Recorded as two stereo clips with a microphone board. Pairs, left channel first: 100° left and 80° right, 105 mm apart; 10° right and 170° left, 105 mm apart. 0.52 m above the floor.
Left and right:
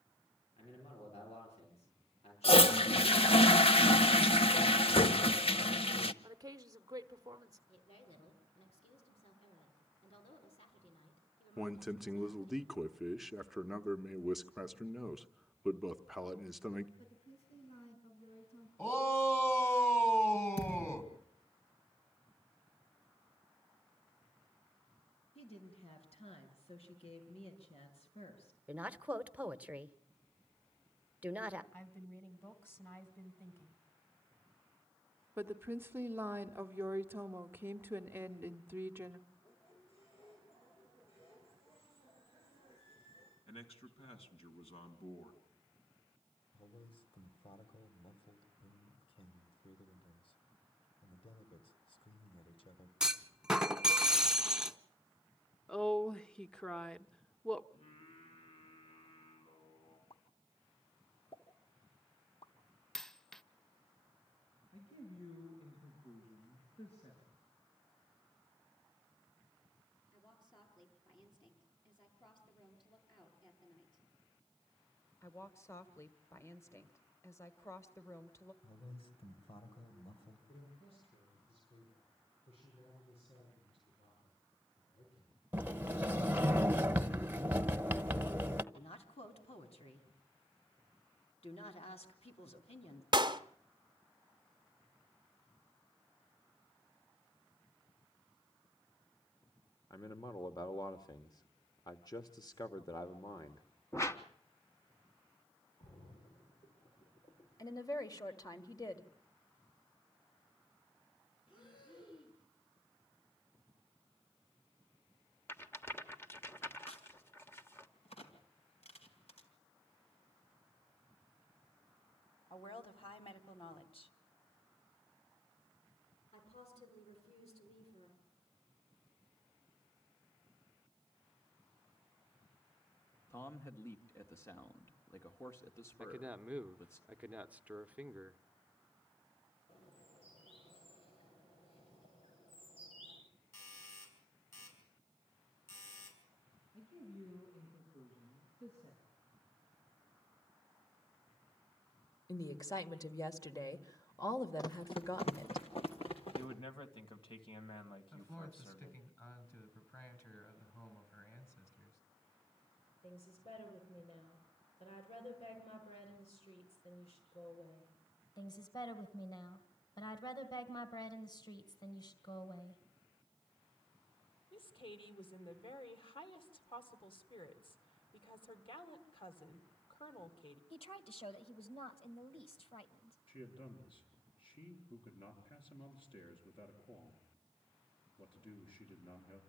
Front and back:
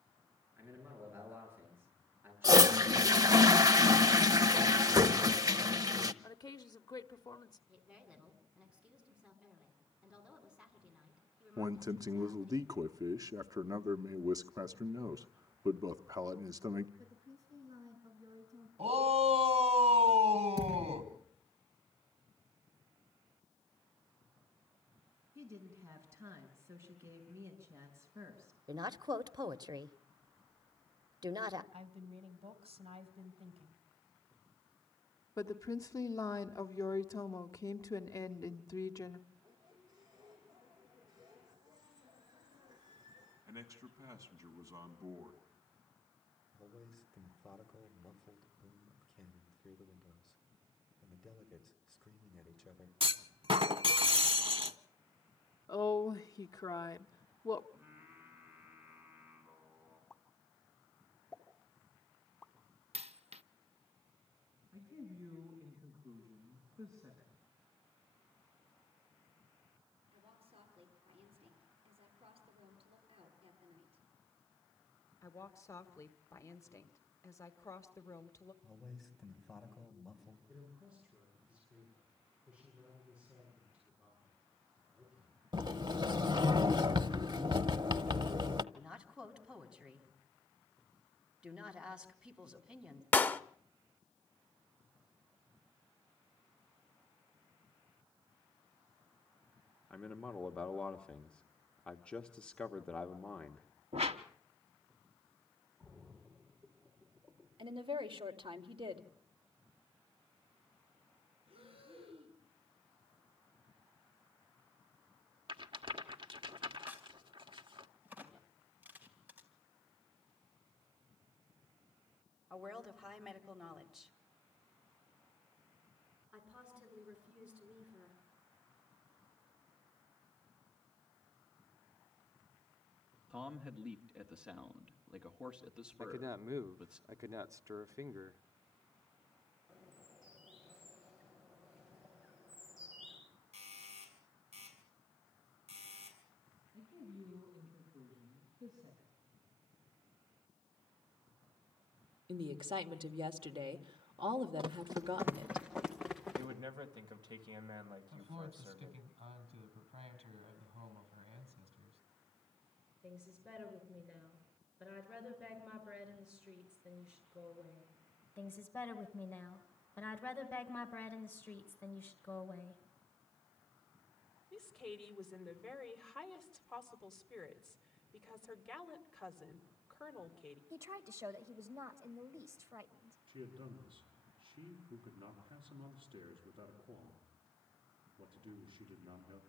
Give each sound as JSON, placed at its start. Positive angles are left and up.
{"t": 0.6, "sound": "a man speaking", "azimuth_deg": 100, "distance_m": 9.5}
{"t": 2.4, "sound": "a toilet flushing", "azimuth_deg": 120, "distance_m": 0.8}
{"t": 6.2, "sound": "a woman speaking", "azimuth_deg": -40, "distance_m": 1.3}
{"t": 7.7, "sound": "a woman speaking", "azimuth_deg": 90, "distance_m": 6.0}
{"t": 11.6, "sound": "a man speaking", "azimuth_deg": -165, "distance_m": 0.8}
{"t": 17.0, "sound": "a woman speaking", "azimuth_deg": 115, "distance_m": 7.5}
{"t": 18.8, "sound": "a shout", "azimuth_deg": 165, "distance_m": 4.0}
{"t": 20.6, "sound": "a thud", "azimuth_deg": 115, "distance_m": 8.5}
{"t": 25.4, "sound": "a woman speaking", "azimuth_deg": 105, "distance_m": 5.0}
{"t": 28.7, "sound": "a woman speaking", "azimuth_deg": -150, "distance_m": 1.1}
{"t": 31.7, "sound": "a woman speaking", "azimuth_deg": 170, "distance_m": 3.0}
{"t": 35.4, "sound": "a woman speaking", "azimuth_deg": -30, "distance_m": 1.2}
{"t": 39.3, "sound": "a squeak", "azimuth_deg": 120, "distance_m": 8.5}
{"t": 43.5, "sound": "a man speaking", "azimuth_deg": 115, "distance_m": 4.0}
{"t": 46.5, "sound": "a man speaking", "azimuth_deg": 75, "distance_m": 2.0}
{"t": 53.0, "sound": "a clunk", "azimuth_deg": -160, "distance_m": 0.9}
{"t": 55.7, "sound": "a woman speaking", "azimuth_deg": 20, "distance_m": 0.8}
{"t": 57.7, "sound": "singing", "azimuth_deg": 100, "distance_m": 5.0}
{"t": 60.1, "sound": "a pop", "azimuth_deg": 70, "distance_m": 1.8}
{"t": 62.9, "sound": "a dropped coin", "azimuth_deg": -175, "distance_m": 0.5}
{"t": 64.7, "sound": "a man speaking", "azimuth_deg": 110, "distance_m": 6.0}
{"t": 70.1, "sound": "a woman speaking", "azimuth_deg": 145, "distance_m": 9.5}
{"t": 75.2, "sound": "a woman speaking", "azimuth_deg": 45, "distance_m": 1.4}
{"t": 78.6, "sound": "a man speaking", "azimuth_deg": 80, "distance_m": 4.0}
{"t": 80.5, "sound": "a man speaking", "azimuth_deg": 90, "distance_m": 9.0}
{"t": 85.5, "sound": "a sliding door", "azimuth_deg": -150, "distance_m": 1.1}
{"t": 88.7, "sound": "a woman speaking", "azimuth_deg": 90, "distance_m": 4.0}
{"t": 93.1, "sound": "a clap", "azimuth_deg": -80, "distance_m": 0.9}
{"t": 99.9, "sound": "a man speaking", "azimuth_deg": 65, "distance_m": 1.0}
{"t": 103.9, "sound": "a whoosh", "azimuth_deg": 160, "distance_m": 1.4}
{"t": 105.8, "sound": "a splash", "azimuth_deg": 90, "distance_m": 6.5}
{"t": 107.6, "sound": "a woman speaking", "azimuth_deg": 145, "distance_m": 2.0}
{"t": 111.5, "sound": "breathing", "azimuth_deg": 145, "distance_m": 6.0}
{"t": 115.5, "sound": "a rattle", "azimuth_deg": 160, "distance_m": 1.4}
{"t": 116.9, "sound": "a crack", "azimuth_deg": 95, "distance_m": 3.0}
{"t": 122.5, "sound": "a woman speaking", "azimuth_deg": 80, "distance_m": 3.0}
{"t": 126.3, "sound": "a woman speaking", "azimuth_deg": 90, "distance_m": 8.0}
{"t": 133.3, "sound": "a man speaking", "azimuth_deg": 100, "distance_m": 1.4}
{"t": 136.0, "sound": "a man speaking", "azimuth_deg": -145, "distance_m": 0.8}
{"t": 139.7, "sound": "a bird", "azimuth_deg": 85, "distance_m": 9.5}
{"t": 143.5, "sound": "a doorbell", "azimuth_deg": 165, "distance_m": 7.0}
{"t": 146.7, "sound": "a man speaking", "azimuth_deg": 120, "distance_m": 7.5}
{"t": 152.3, "sound": "a woman speaking", "azimuth_deg": 145, "distance_m": 1.6}
{"t": 154.6, "sound": "running footsteps", "azimuth_deg": 150, "distance_m": 1.1}
{"t": 156.3, "sound": "a man speaking", "azimuth_deg": 130, "distance_m": 2.5}
{"t": 158.1, "sound": "a man speaking", "azimuth_deg": 165, "distance_m": 4.5}
{"t": 163.0, "sound": "a woman speaking", "azimuth_deg": 90, "distance_m": 9.0}
{"t": 168.4, "sound": "a woman speaking", "azimuth_deg": 60, "distance_m": 2.5}
{"t": 174.5, "sound": "a woman speaking", "azimuth_deg": 75, "distance_m": 2.5}
{"t": 180.7, "sound": "a woman speaking", "azimuth_deg": 110, "distance_m": 2.5}
{"t": 183.3, "sound": "a man speaking", "azimuth_deg": 135, "distance_m": 6.5}